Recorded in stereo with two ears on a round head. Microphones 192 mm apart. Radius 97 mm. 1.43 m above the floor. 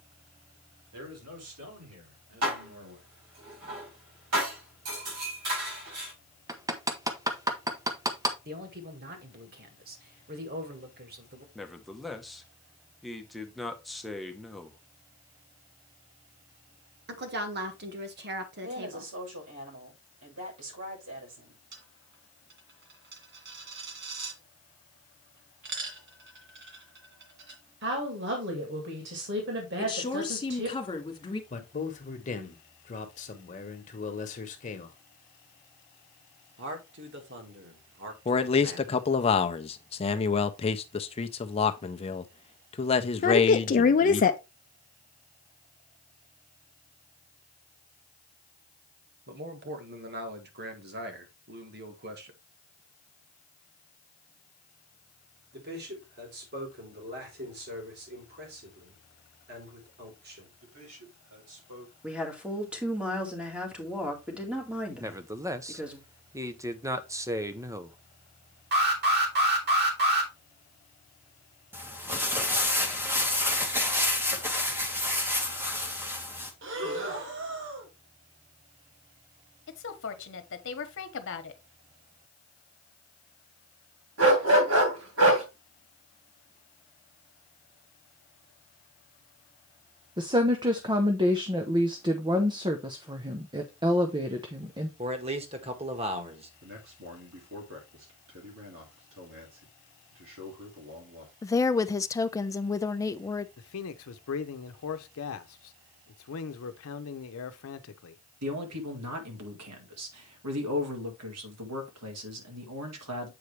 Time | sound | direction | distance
0.9 | a man speaking | 85° right | 4 m
2.4 | dishes clattering | 85° right | 5.5 m
6.5 | hammering | 15° right (ahead or behind) | 1.0 m
8.4 | a man speaking | 45° right (ahead or behind) | 1.7 m
11.6 | a man speaking | centre (ahead or behind) | 1.1 m
17.1 | a woman speaking | 55° right (ahead or behind) | 1.7 m
18.6 | a woman speaking | 75° right (ahead or behind) | 6.5 m
21.7 | a dropped coin | 60° right (ahead or behind) | 2.5 m
27.8 | a woman speaking | 55° right (ahead or behind) | 2 m
29.8 | a woman speaking | 25° left (ahead or behind) | 2 m
31.5 | a man speaking | 35° left (ahead or behind) | 1.3 m
36.6 | a man speaking | 55° right (ahead or behind) | 1.9 m
38.2 | a man speaking | 25° left (ahead or behind) | 0.7 m
43.2 | a woman speaking | 40° left (ahead or behind) | 0.6 m
49.3 | a man speaking | 50° right (ahead or behind) | 1.7 m
55.5 | a man speaking | 50° right (ahead or behind) | 4 m
60.6 | a man speaking | 75° right (ahead or behind) | 6.5 m
62.0 | a woman speaking | 5° right (ahead or behind) | 2 m
65.0 | a man speaking | 15° right (ahead or behind) | 0.8 m
68.7 | an alarm | 50° right (ahead or behind) | 3 m
71.7 | crumpling | 10° right (ahead or behind) | 1.7 m
76.6 | breathing | 65° right (ahead or behind) | 1.5 m
79.7 | a woman speaking | 60° left (ahead or behind) | 1.3 m
84.2 | a dog barking | 75° right (ahead or behind) | 3 m
90.2 | a woman speaking | 20° right (ahead or behind) | 0.8 m
95.0 | a man speaking | 30° right (ahead or behind) | 1.3 m
96.6 | a man speaking | 70° right (ahead or behind) | 2.5 m
101.4 | a woman speaking | 15° left (ahead or behind) | 0.6 m
103.6 | a man speaking | 75° left (ahead or behind) | 0.8 m
108.4 | a man speaking | 80° right | 2 m